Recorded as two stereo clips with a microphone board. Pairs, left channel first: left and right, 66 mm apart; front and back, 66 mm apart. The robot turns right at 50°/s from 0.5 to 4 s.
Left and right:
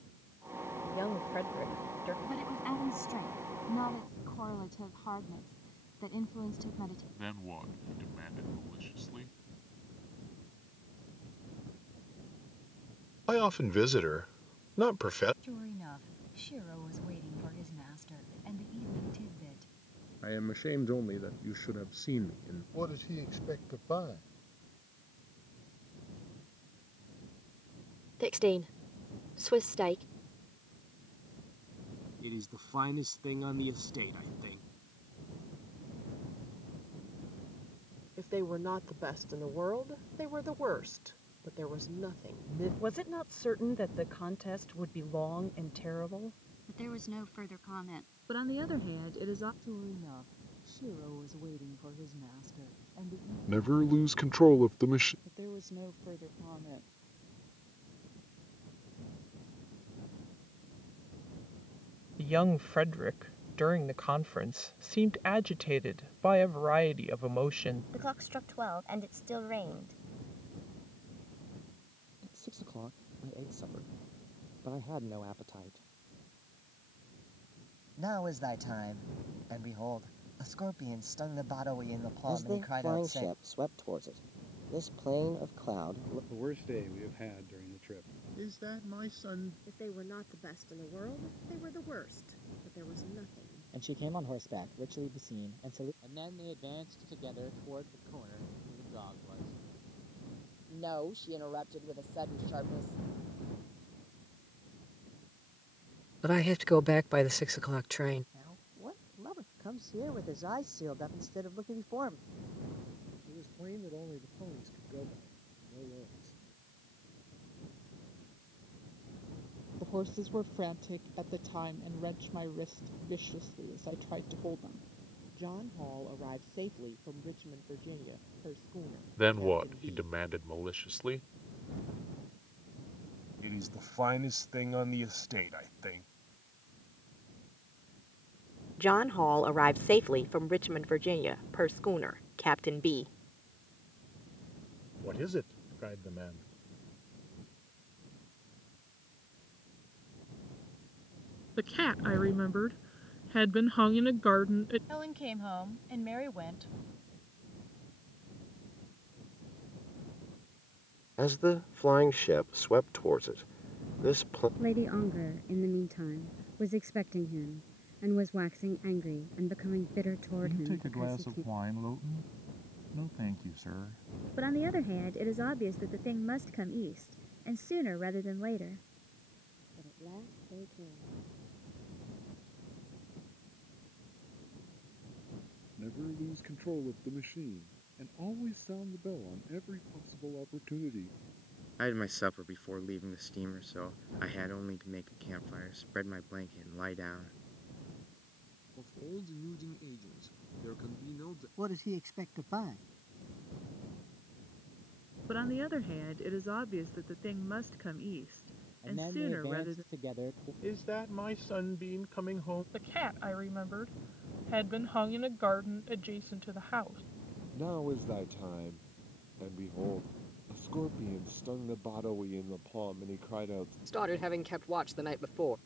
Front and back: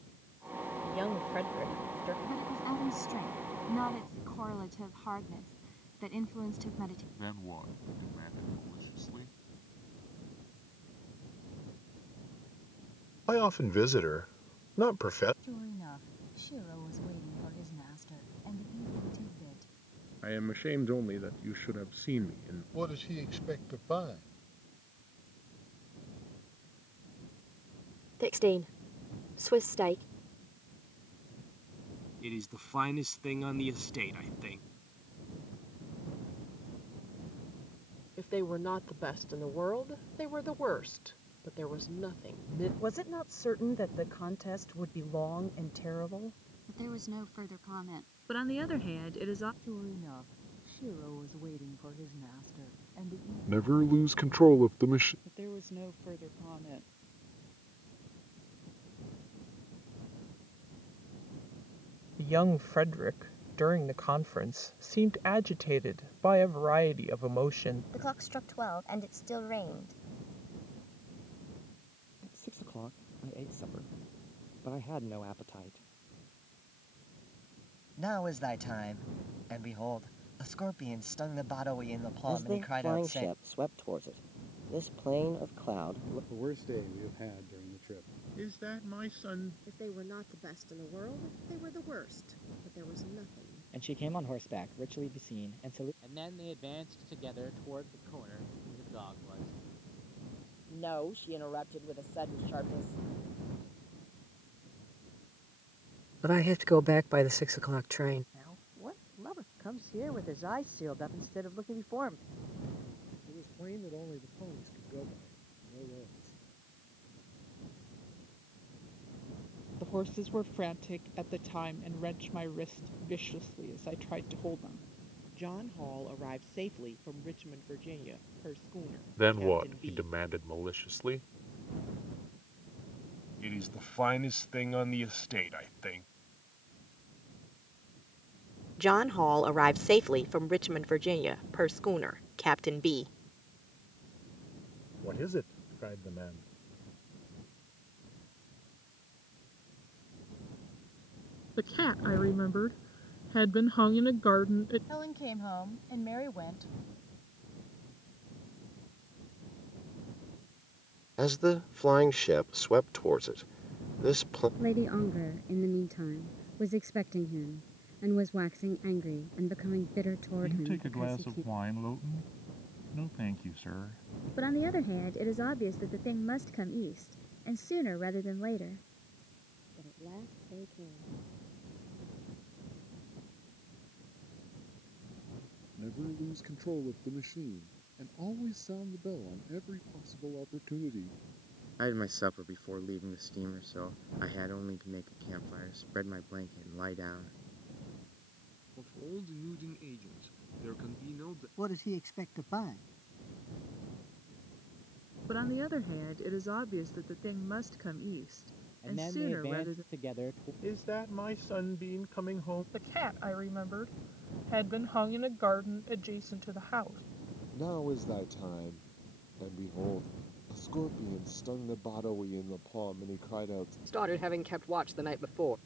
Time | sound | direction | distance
0.8 | a woman speaking | 90° left | ?
2.2 | a woman speaking | straight ahead | ?
7.2 | a man speaking | straight ahead | ?
13.3 | a man speaking | 5° left | ?
15.4 | a woman speaking | 5° left | ?
20.2 | a man speaking | 120° left | ?
22.7 | a man speaking | 95° left | ?
28.2 | a woman speaking | 155° right | ?
32.2 | a man speaking | 95° right | ?
38.2 | a woman speaking | 60° right | ?
42.8 | a woman speaking | 20° left | ?
46.7 | a woman speaking | 165° left | ?
48.3 | a woman speaking | 90° right | ?
49.6 | a woman speaking | 110° right | ?
53.5 | a man speaking | 165° left | ?
55.2 | a woman speaking | 125° right | ?
62.2 | a woman speaking | 165° right | ?
67.9 | a woman speaking | 35° right | ?
72.2 | a man speaking | 60° right | ?
78.0 | a man speaking | 80° right | ?
82.3 | a man speaking | 120° right | ?
86.3 | a man speaking | 160° right | ?
88.4 | a man speaking | 110° right | ?
89.7 | a woman speaking | 140° left | ?
93.7 | a man speaking | 75° right | ?
96.0 | a man speaking | 100° right | ?
100.7 | a woman speaking | 60° right | ?
106.2 | a man speaking | straight behind | ?
108.3 | a man speaking | 110° right | ?
113.3 | a man speaking | 50° right | ?
119.8 | a woman speaking | 75° right | ?
125.3 | a woman speaking | 95° right | ?
129.2 | a man speaking | 155° right | ?
133.4 | a man speaking | 75° right | ?
138.8 | a woman speaking | 100° left | ?
145.0 | a man speaking | 5° right | ?
151.6 | a woman speaking | straight ahead | ?
154.9 | a woman speaking | 15° right | ?
161.2 | a man speaking | 75° left | ?
164.6 | a woman speaking | 140° right | ?
170.4 | a man speaking | 65° right | ?
174.4 | a woman speaking | 40° right | ?
179.8 | a woman speaking | 130° right | ?
185.8 | a man speaking | 150° right | ?
191.8 | a man speaking | straight behind | ?
198.8 | a man speaking | 115° left | ?
201.6 | a man speaking | 45° right | ?
205.3 | a woman speaking | 150° right | ?
208.8 | a man speaking | 60° right | ?
210.6 | a man speaking | 30° left | ?
212.7 | a woman speaking | 150° right | ?
217.5 | a man speaking | 30° right | ?
223.9 | a man speaking | 175° right | ?